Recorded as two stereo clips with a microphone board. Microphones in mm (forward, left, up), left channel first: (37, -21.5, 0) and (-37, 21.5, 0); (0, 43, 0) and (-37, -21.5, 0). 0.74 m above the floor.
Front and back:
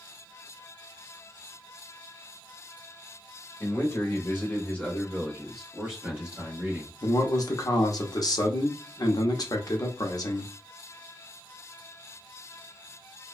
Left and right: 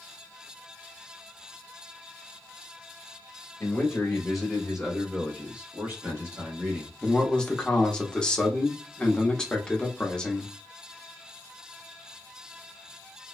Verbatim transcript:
In winter, he visited his other villages, or spent his time reading. And what was the cause of this sudden and unexpected uprising?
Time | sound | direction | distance
3.6 | a man speaking | 15° right | 1.3 m
7.0 | a man speaking | 15° right | 0.7 m